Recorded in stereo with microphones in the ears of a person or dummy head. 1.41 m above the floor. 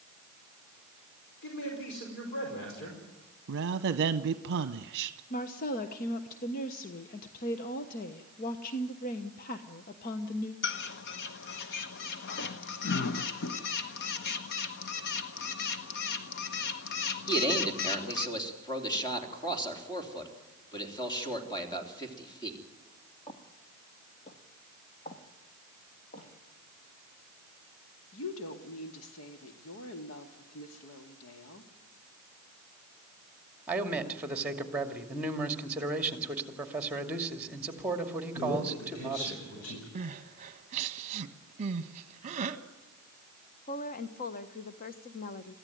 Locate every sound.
1.4 s a man speaking: 70° left (ahead or behind), 5 m
3.5 s a woman speaking: 65° right (ahead or behind), 0.8 m
5.3 s a woman speaking: 50° left (ahead or behind), 1.2 m
10.6 s a bird: 55° left (ahead or behind), 1.0 m
17.3 s a man speaking: 20° left (ahead or behind), 3.5 m
23.3 s footsteps: 30° left (ahead or behind), 2 m; by 26.3 s 50° left (ahead or behind), 4 m
28.1 s a woman speaking: 85° left, 2.5 m
33.7 s a man speaking: 10° right (ahead or behind), 2.5 m
38.4 s a man speaking: 85° left, 9 m
40.0 s crying: 40° right (ahead or behind), 1.1 m
43.7 s a woman speaking: 45° left (ahead or behind), 1.1 m